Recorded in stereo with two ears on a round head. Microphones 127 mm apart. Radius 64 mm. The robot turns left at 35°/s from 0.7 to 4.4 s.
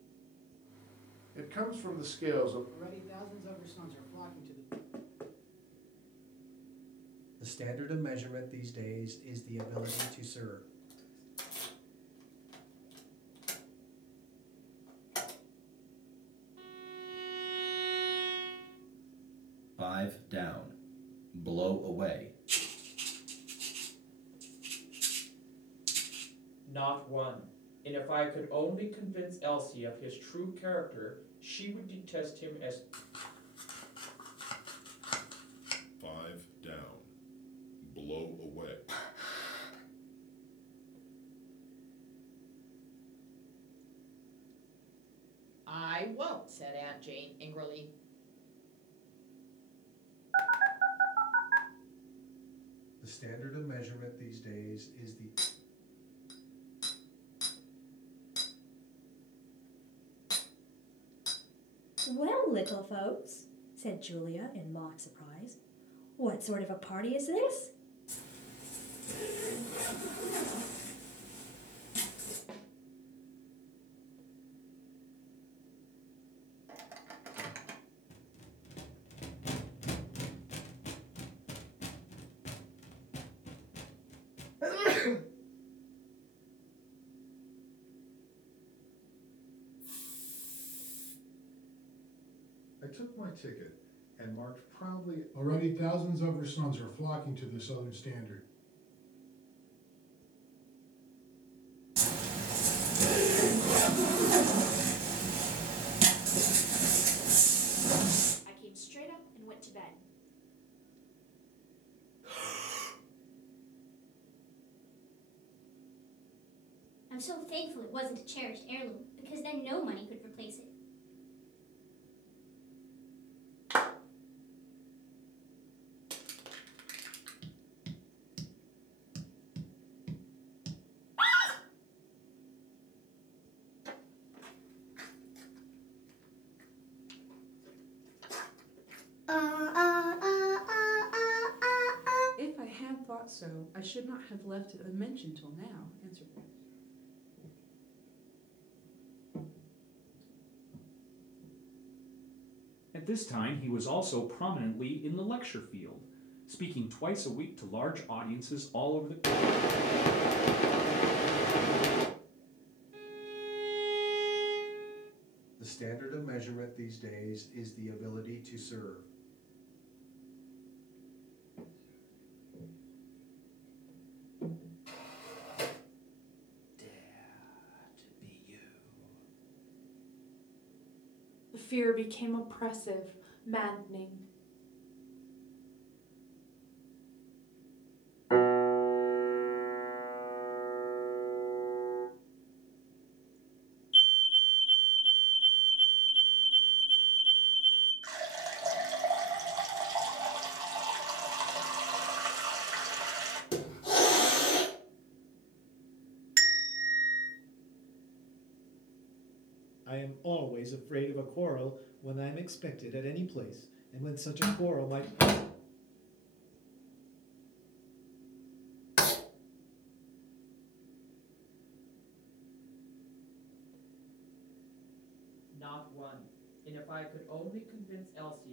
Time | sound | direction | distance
1.4 | a man speaking | 105° right | 1.5 m
2.7 | a man speaking | 175° left | 2.5 m
4.7 | knocking | 15° left (ahead or behind) | 0.7 m
7.4 | a man speaking | 40° right (ahead or behind) | 0.9 m
9.6 | keys jangling | 30° left (ahead or behind) | 1.1 m
16.6 | a violin | 50° right (ahead or behind) | 1.5 m
19.8 | a man speaking | 70° right (ahead or behind) | 1.6 m
22.5 | writing | 40° right (ahead or behind) | 1.1 m
26.7 | a woman speaking | 55° left (ahead or behind) | 3 m
32.9 | scissors | 35° left (ahead or behind) | 0.7 m
36.0 | a man speaking | 55° left (ahead or behind) | 0.8 m
38.9 | breathing | 50° left (ahead or behind) | 1.0 m
45.7 | a woman speaking | 45° right (ahead or behind) | 1.1 m
50.3 | a phone buzzing | 70° right (ahead or behind) | 0.8 m
53.0 | a man speaking | 80° left | 2.5 m
55.4 | a clink | 30° left (ahead or behind) | 0.9 m
62.1 | a woman speaking | 50° left (ahead or behind) | 0.7 m
68.1 | a zipper | 55° left (ahead or behind) | 2.5 m
72.5 | a snare drum | 5° right (ahead or behind) | 0.7 m
76.7 | a microwave | 15° right (ahead or behind) | 0.7 m
78.1 | a rattle | 50° left (ahead or behind) | 0.7 m
84.6 | a sneeze | 15° right (ahead or behind) | 0.8 m
89.8 | a hiss | 40° left (ahead or behind) | 1.6 m
92.8 | a man speaking | 70° left (ahead or behind) | 1.0 m
95.3 | a man speaking | 85° left | 2.5 m
102.0 | a zipper | 45° right (ahead or behind) | 2 m
108.5 | a woman speaking | 55° left (ahead or behind) | 1.3 m
112.2 | breathing | 45° right (ahead or behind) | 0.8 m
117.1 | a woman speaking | 45° left (ahead or behind) | 1.7 m
123.7 | a clap | 15° right (ahead or behind) | 0.7 m
126.1 | crushing | 35° right (ahead or behind) | 1.0 m
127.4 | tapping | 65° right (ahead or behind) | 1.1 m
131.2 | a scream | 10° left (ahead or behind) | 0.6 m
133.8 | footsteps | 25° right (ahead or behind) | 1.8 m
139.3 | singing | 10° left (ahead or behind) | 0.9 m
142.4 | a woman speaking | 15° right (ahead or behind) | 1.3 m
146.4 | footsteps | 30° right (ahead or behind) | 1.9 m
152.9 | a man speaking | 55° left (ahead or behind) | 0.6 m
159.2 | a pop | 50° left (ahead or behind) | 1.0 m
162.9 | a violin | 50° right (ahead or behind) | 0.8 m
165.6 | a man speaking | 40° left (ahead or behind) | 2.5 m
171.6 | footsteps | 10° left (ahead or behind) | 1.8 m
174.9 | a sliding door | 45° left (ahead or behind) | 2.5 m
176.8 | whispering | 65° left (ahead or behind) | 1.6 m
181.5 | a woman speaking | 35° left (ahead or behind) | 1.0 m
188.3 | a piano | 35° left (ahead or behind) | 2 m
193.9 | a fire alarm | 40° left (ahead or behind) | 0.8 m
198.0 | a running tap | 25° right (ahead or behind) | 0.7 m
203.5 | a hiss | 35° left (ahead or behind) | 0.9 m
206.4 | a bell | 75° right (ahead or behind) | 1.0 m
209.9 | a man speaking | 55° left (ahead or behind) | 0.9 m
214.4 | a door slam | 15° left (ahead or behind) | 1.0 m
219.0 | writing | 80° left | 2.5 m
225.5 | a woman speaking | 50° left (ahead or behind) | 1.7 m